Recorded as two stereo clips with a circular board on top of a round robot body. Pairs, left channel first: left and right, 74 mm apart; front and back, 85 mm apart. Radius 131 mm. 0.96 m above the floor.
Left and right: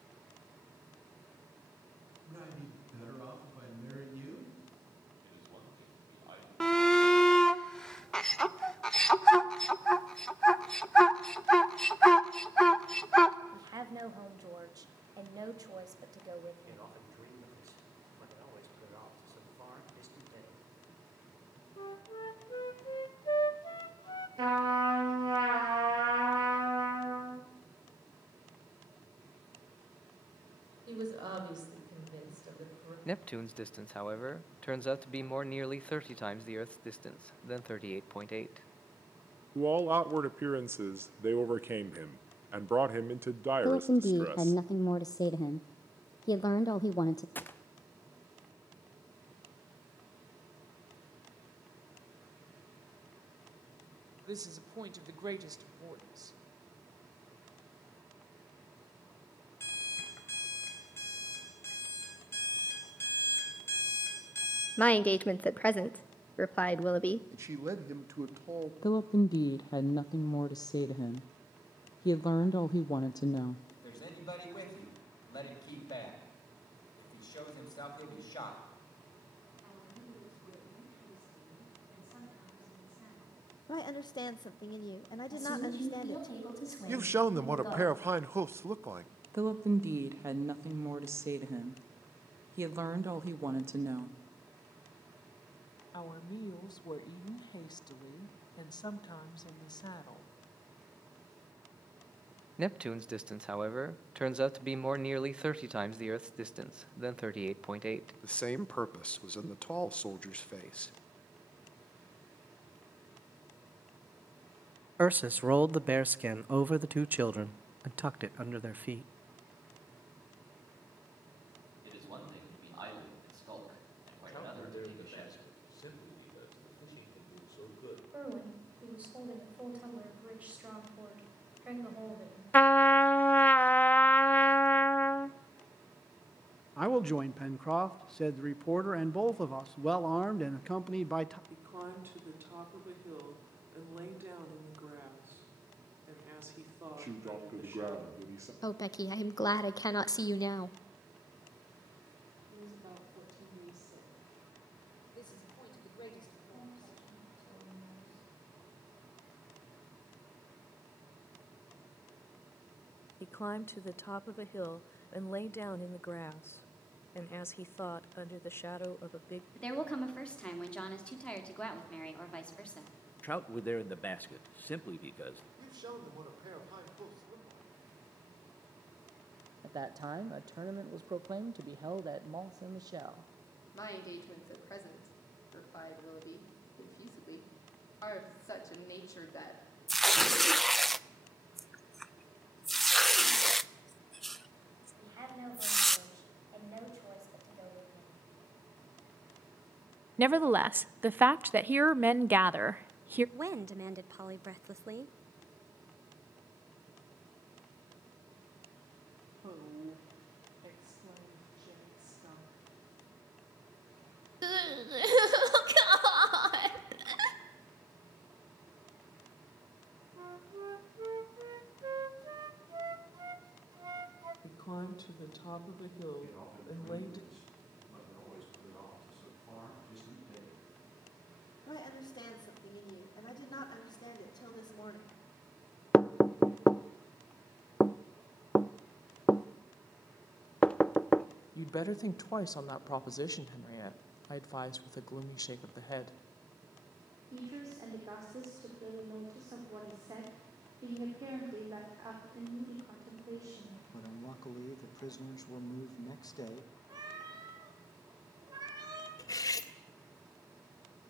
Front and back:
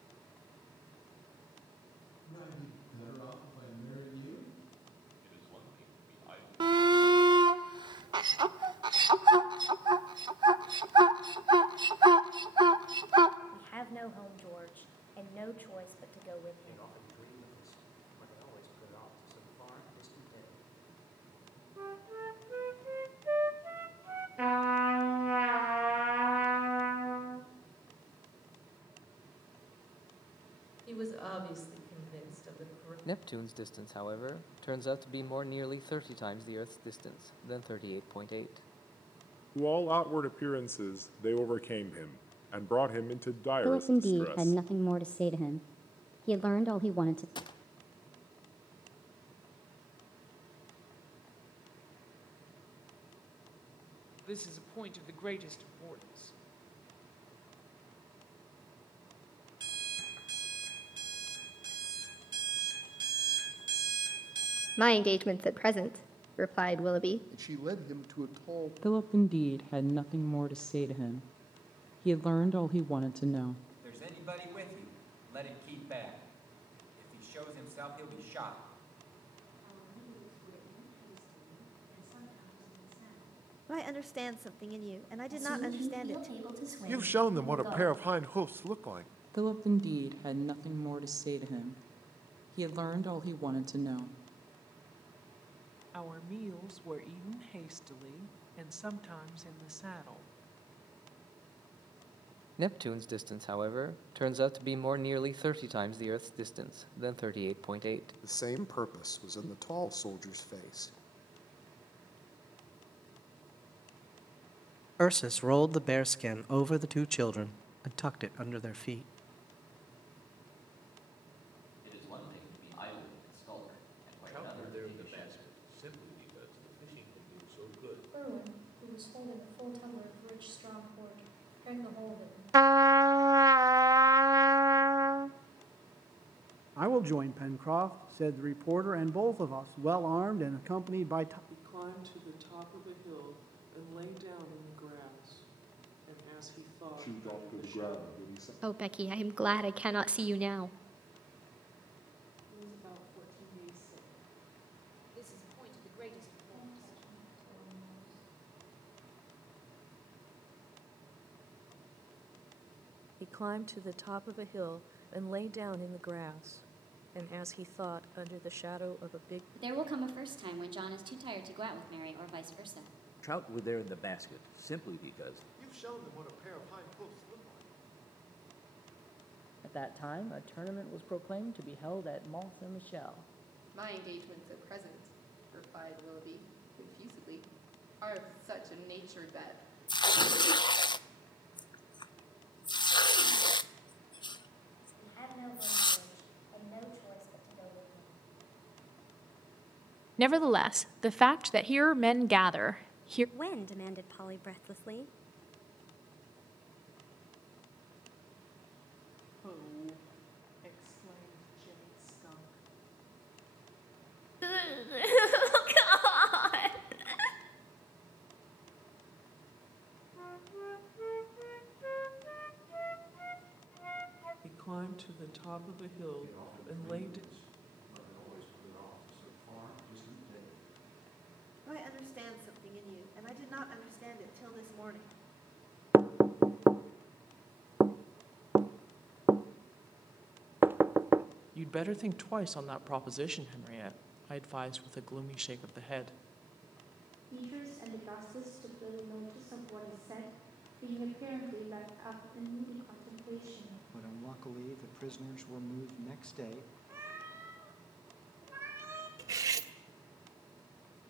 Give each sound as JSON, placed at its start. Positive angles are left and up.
{"t": 2.3, "sound": "a man speaking", "azimuth_deg": -35, "distance_m": 6.5}
{"t": 5.2, "sound": "a man speaking", "azimuth_deg": -105, "distance_m": 8.0}
{"t": 6.6, "sound": "a shout", "azimuth_deg": 170, "distance_m": 1.1}
{"t": 13.5, "sound": "a woman speaking", "azimuth_deg": -70, "distance_m": 2.5}
{"t": 16.7, "sound": "a man speaking", "azimuth_deg": -50, "distance_m": 5.0}
{"t": 21.8, "sound": "a flute", "azimuth_deg": 115, "distance_m": 0.6}
{"t": 24.4, "sound": "a trumpet", "azimuth_deg": -105, "distance_m": 4.5}
{"t": 30.9, "sound": "a woman speaking", "azimuth_deg": -90, "distance_m": 4.5}
{"t": 33.0, "sound": "a man speaking", "azimuth_deg": 20, "distance_m": 0.7}
{"t": 39.5, "sound": "a man speaking", "azimuth_deg": -50, "distance_m": 0.6}
{"t": 43.6, "sound": "a woman speaking", "azimuth_deg": 75, "distance_m": 0.6}
{"t": 47.4, "sound": "a gunshot", "azimuth_deg": 30, "distance_m": 0.8}
{"t": 54.3, "sound": "a woman speaking", "azimuth_deg": -75, "distance_m": 1.6}
{"t": 59.6, "sound": "an alarm clock", "azimuth_deg": 150, "distance_m": 3.5}
{"t": 64.8, "sound": "a woman speaking", "azimuth_deg": 55, "distance_m": 0.6}
{"t": 67.3, "sound": "a man speaking", "azimuth_deg": -135, "distance_m": 1.3}
{"t": 68.8, "sound": "a woman speaking", "azimuth_deg": 80, "distance_m": 0.6}
{"t": 73.7, "sound": "a man speaking", "azimuth_deg": 120, "distance_m": 5.0}
{"t": 79.6, "sound": "a woman speaking", "azimuth_deg": -160, "distance_m": 9.5}
{"t": 83.7, "sound": "a woman speaking", "azimuth_deg": 95, "distance_m": 0.5}
{"t": 85.3, "sound": "a woman speaking", "azimuth_deg": 135, "distance_m": 7.5}
{"t": 86.9, "sound": "a man speaking", "azimuth_deg": -125, "distance_m": 0.8}
{"t": 89.3, "sound": "a woman speaking", "azimuth_deg": -140, "distance_m": 1.3}
{"t": 95.9, "sound": "a woman speaking", "azimuth_deg": 95, "distance_m": 1.2}
{"t": 102.6, "sound": "a man speaking", "azimuth_deg": -165, "distance_m": 0.7}
{"t": 108.2, "sound": "a man speaking", "azimuth_deg": 20, "distance_m": 0.9}
{"t": 115.0, "sound": "a man speaking", "azimuth_deg": -75, "distance_m": 0.6}
{"t": 121.8, "sound": "a man speaking", "azimuth_deg": -60, "distance_m": 8.5}
{"t": 124.3, "sound": "a man speaking", "azimuth_deg": 130, "distance_m": 4.0}
{"t": 128.1, "sound": "a woman speaking", "azimuth_deg": -160, "distance_m": 4.5}
{"t": 132.5, "sound": "a trumpet", "azimuth_deg": 150, "distance_m": 0.5}
{"t": 136.8, "sound": "a man speaking", "azimuth_deg": 170, "distance_m": 0.8}
{"t": 141.5, "sound": "a woman speaking", "azimuth_deg": -145, "distance_m": 3.5}
{"t": 147.0, "sound": "a man speaking", "azimuth_deg": -45, "distance_m": 2.0}
{"t": 148.6, "sound": "a woman speaking", "azimuth_deg": 105, "distance_m": 1.0}
{"t": 152.5, "sound": "a woman speaking", "azimuth_deg": -120, "distance_m": 2.5}
{"t": 155.1, "sound": "a woman speaking", "azimuth_deg": 105, "distance_m": 3.5}
{"t": 156.5, "sound": "a woman speaking", "azimuth_deg": -155, "distance_m": 9.0}
{"t": 163.2, "sound": "a woman speaking", "azimuth_deg": 135, "distance_m": 0.7}
{"t": 169.6, "sound": "a woman speaking", "azimuth_deg": 165, "distance_m": 2.5}
{"t": 173.2, "sound": "a man speaking", "azimuth_deg": 35, "distance_m": 0.9}
{"t": 175.6, "sound": "a man speaking", "azimuth_deg": -95, "distance_m": 3.5}
{"t": 179.6, "sound": "a man speaking", "azimuth_deg": -70, "distance_m": 0.8}
{"t": 183.7, "sound": "a woman speaking", "azimuth_deg": 135, "distance_m": 3.0}
{"t": 189.9, "sound": "tearing paper", "azimuth_deg": 5, "distance_m": 0.6}
{"t": 195.0, "sound": "a woman speaking", "azimuth_deg": -55, "distance_m": 6.5}
{"t": 200.2, "sound": "a woman speaking", "azimuth_deg": -100, "distance_m": 0.5}
{"t": 203.3, "sound": "a woman speaking", "azimuth_deg": -55, "distance_m": 0.8}
{"t": 209.4, "sound": "a woman speaking", "azimuth_deg": -85, "distance_m": 2.0}
{"t": 214.4, "sound": "crying", "azimuth_deg": -65, "distance_m": 0.9}
{"t": 220.2, "sound": "a flute", "azimuth_deg": -70, "distance_m": 1.0}
{"t": 224.4, "sound": "a woman speaking", "azimuth_deg": 90, "distance_m": 1.5}
{"t": 226.2, "sound": "a man speaking", "azimuth_deg": -175, "distance_m": 9.5}
{"t": 231.7, "sound": "a woman speaking", "azimuth_deg": 110, "distance_m": 2.5}
{"t": 235.9, "sound": "knocking", "azimuth_deg": 150, "distance_m": 0.5}
{"t": 241.6, "sound": "a woman speaking", "azimuth_deg": 100, "distance_m": 1.1}
{"t": 247.3, "sound": "a woman speaking", "azimuth_deg": -125, "distance_m": 4.0}
{"t": 253.9, "sound": "a man speaking", "azimuth_deg": 80, "distance_m": 1.4}
{"t": 256.9, "sound": "a cat meowing", "azimuth_deg": -120, "distance_m": 2.0}
{"t": 259.2, "sound": "cutlery clinking", "azimuth_deg": 130, "distance_m": 0.6}